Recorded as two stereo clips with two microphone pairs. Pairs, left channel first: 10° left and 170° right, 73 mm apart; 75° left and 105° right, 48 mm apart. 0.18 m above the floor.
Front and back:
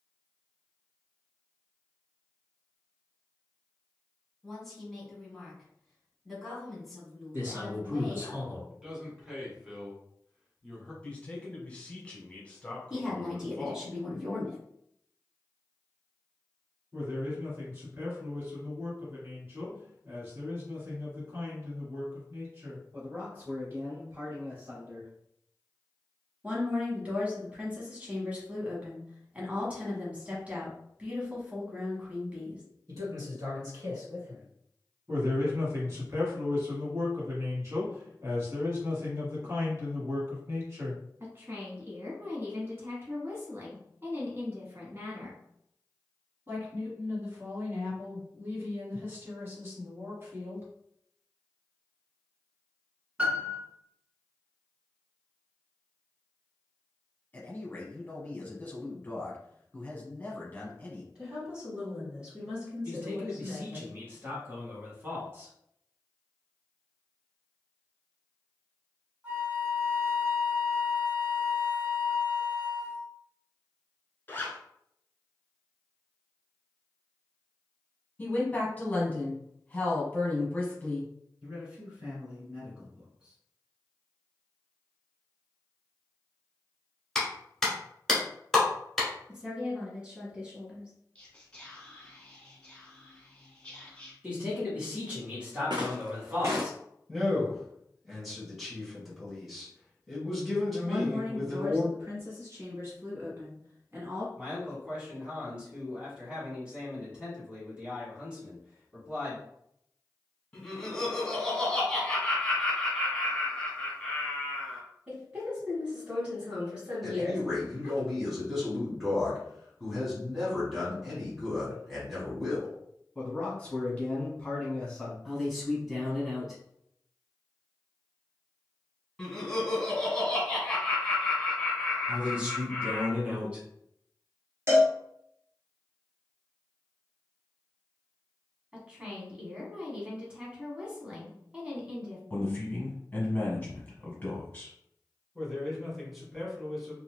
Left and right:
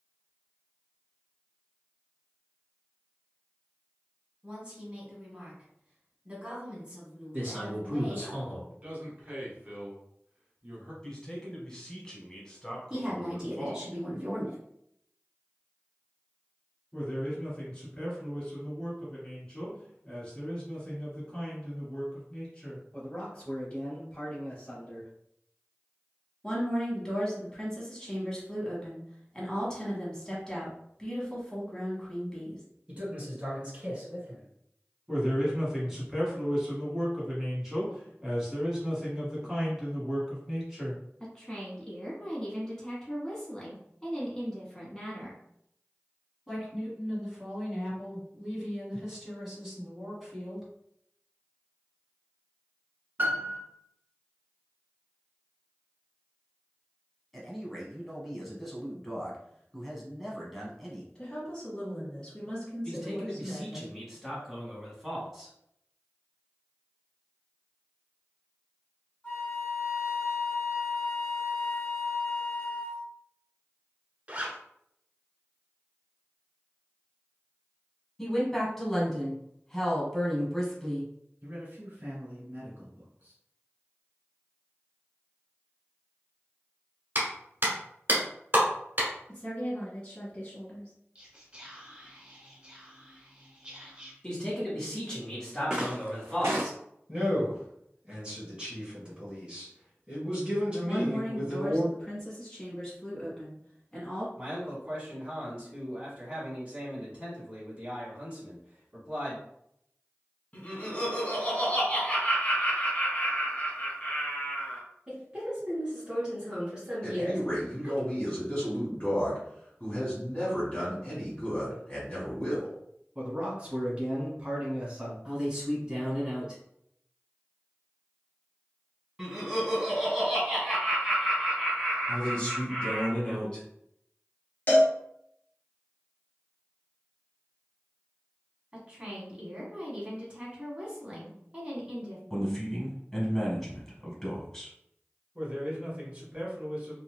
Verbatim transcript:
This I will prove as follow. Doesn't pay, Phil. Your her- He's taken to beseeching me to stop He had an Cthulhu and idea that it should fall. be one of your men. For there is nothing superfluous in the work of an angel, as there is nothing of the kind in the work of nature. For the rocks were again parting asunder. One morning, the doors of the princess's chambers flew open, and all ten of them stepped out, beautiful, full-grown queen bees. He took Missus Darwin's kiss with him. For there is nothing superfluous in the work of an angel, as there is nothing of the kind in the work of nature. A trained ear might even detect her whistling in an indifferent manner. Like Newton and the falling apple, Levy and the hysteresis in the warp field. At any rate, you know me as a dissolute dog who has never done any... To help us a little in this, we must consider... He's taken to beseeching me to stop going over the falls. He went back to London, hell burning briskly. He read a few family medical books. Sergei Ivanovich shrugged his shoulders. He's taken to beseeching me to stop going over the falls. No, answered the chief of the police. It was given to me with the doors of the princess's chambers flew open, and all... My uncle questioned Hans, who, after having examined attentively with the eye of a huntsman, replied... If Ben has been Missus Thornton's home for some years... At any rate, you know me as a dissolute dog who has never done any good and never will. For the rocks were again parting asunder. How they sweep down and out. How they sweep down and out. A trained ear might even detect her whistling in an indifferent... On the feeding and management of dogs. For there is nothing superfluous in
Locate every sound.
4.4 s a woman speaking: 75° right, 1.4 m
7.3 s a man speaking: 125° right, 1.8 m
8.7 s a man speaking: 95° right, 1.3 m
11.0 s a man speaking: 35° left, 1.0 m
12.9 s a woman speaking: 110° right, 1.0 m
16.9 s a man speaking: 140° left, 1.8 m
22.9 s a man speaking: 140° left, 1.6 m
26.4 s a woman speaking: 140° left, 1.1 m
32.9 s a man speaking: 155° right, 1.6 m
35.1 s a man speaking: 175° right, 1.4 m
41.2 s a woman speaking: 155° left, 1.4 m
46.5 s a woman speaking: 175° right, 1.6 m
53.2 s a piano: 105° right, 1.5 m
57.3 s a man speaking: 15° right, 1.2 m
61.1 s a woman speaking: 130° left, 1.4 m
62.9 s a man speaking: 175° right, 1.2 m
69.2 s a flute: 125° left, 1.6 m
74.3 s a zipper: 50° right, 0.6 m
78.2 s a woman speaking: 10° left, 1.1 m
81.4 s a man speaking: 100° right, 1.8 m
87.2 s a clap: 75° right, 1.4 m
89.3 s a woman speaking: 125° left, 1.2 m
91.2 s whispering: 55° right, 1.3 m
94.2 s a man speaking: 135° left, 1.4 m
95.7 s footsteps: 175° right, 0.7 m; by 96.7 s 110° right, 0.8 m
97.1 s a man speaking: 80° right, 1.7 m
100.9 s a woman speaking: 150° left, 1.3 m
104.4 s a man speaking: 110° right, 1.3 m
110.5 s laughter: 75° left, 1.3 m
115.1 s a woman speaking: 130° right, 1.4 m
117.0 s a man speaking: 105° left, 1.4 m
123.2 s a man speaking: 55° right, 1.3 m
125.2 s a man speaking: 90° right, 1.5 m
129.2 s laughter: 40° right, 1.7 m
132.1 s a man speaking: 125° left, 1.2 m
134.7 s a cowbell: 135° left, 0.9 m
138.7 s a woman speaking: 115° right, 1.1 m
142.3 s a man speaking: 10° left, 1.0 m
145.3 s a man speaking: 85° right, 1.4 m